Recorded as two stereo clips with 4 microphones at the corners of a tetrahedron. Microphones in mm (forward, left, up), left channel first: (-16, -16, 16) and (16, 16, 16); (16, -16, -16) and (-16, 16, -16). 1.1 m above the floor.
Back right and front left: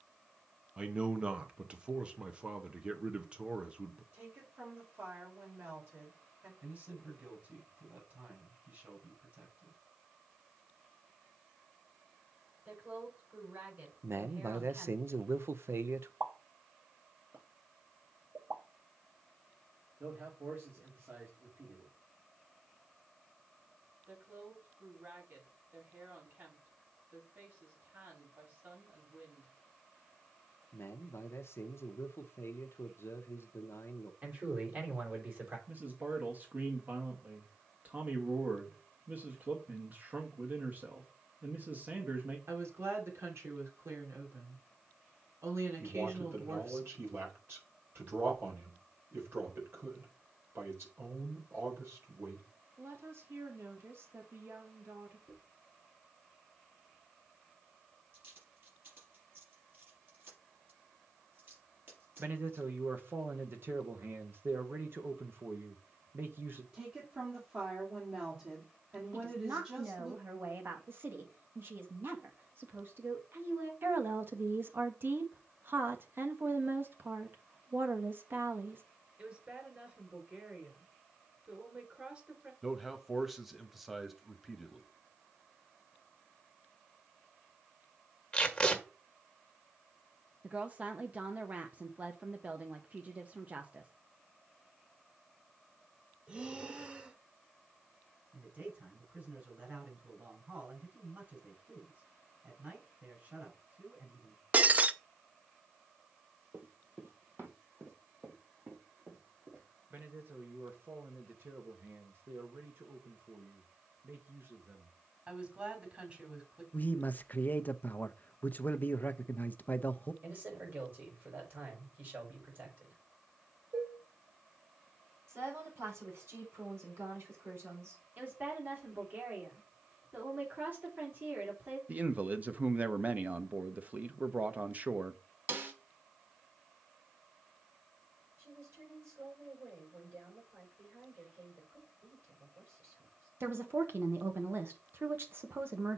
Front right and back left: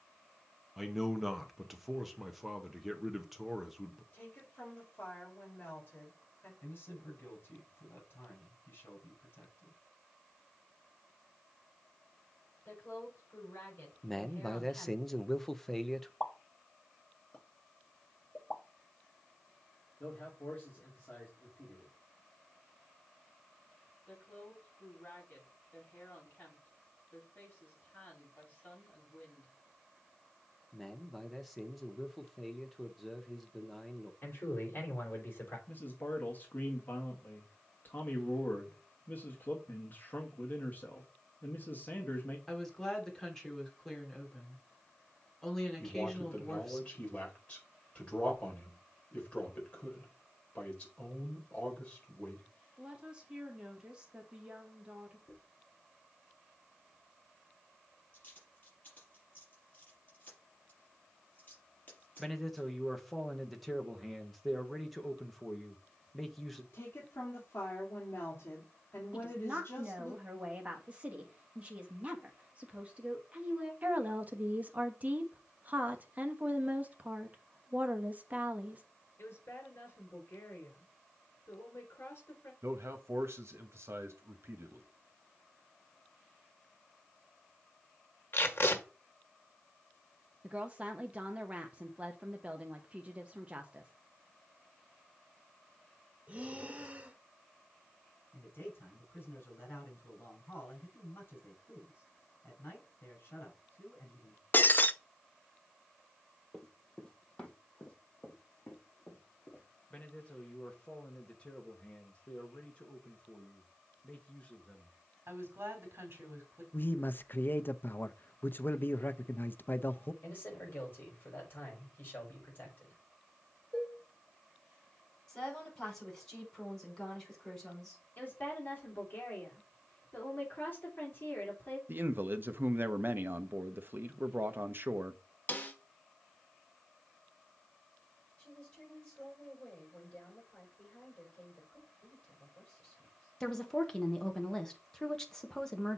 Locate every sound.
0.8 s a man speaking: 50° left, 0.8 m
4.1 s a woman speaking: 10° left, 4.5 m
6.6 s a man speaking: 5° right, 5 m
12.7 s a woman speaking: 5° right, 5.5 m
14.0 s a man speaking: 35° left, 0.6 m
16.2 s a pop: 15° left, 0.9 m
20.0 s a man speaking: 10° left, 2.5 m
24.1 s a woman speaking: 10° left, 5.5 m
30.7 s a man speaking: 135° right, 0.7 m
34.2 s a man speaking: straight ahead, 3.5 m
35.7 s a man speaking: straight ahead, 1.9 m
42.5 s a woman speaking: 35° left, 2.5 m
45.8 s a man speaking: 20° left, 4 m
52.8 s a woman speaking: 65° left, 1.7 m
55.3 s a dropped coin: 10° left, 4 m
62.2 s a man speaking: 45° left, 1.3 m
66.7 s a woman speaking: 10° right, 2 m
69.1 s a woman speaking: 75° left, 1.7 m
73.8 s a woman speaking: 80° left, 1.1 m
79.2 s a woman speaking: 20° right, 3.5 m
82.6 s a man speaking: 130° left, 1.3 m
88.3 s tape being pulled: 70° right, 1.2 m
90.4 s a woman speaking: 85° left, 0.8 m
96.3 s breathing: 100° left, 0.9 m
98.3 s a man speaking: 10° right, 5 m
104.5 s breaking glass: 5° right, 0.5 m
106.5 s running footsteps: 40° left, 1.8 m; by 109.6 s 5° left, 5 m
109.9 s a man speaking: 15° left, 1.7 m
115.3 s a woman speaking: 105° left, 2.5 m
116.7 s a man speaking: 85° right, 0.6 m
120.2 s a man speaking: 5° left, 5.5 m
123.7 s dishes clattering: 30° left, 2.5 m
125.3 s a woman speaking: 35° left, 4.5 m
128.2 s a woman speaking: straight ahead, 3 m
131.9 s a man speaking: 95° left, 0.7 m
135.5 s a snare drum: 5° left, 1.1 m
138.4 s a woman speaking: 20° left, 6 m
143.4 s a woman speaking: 30° left, 1.4 m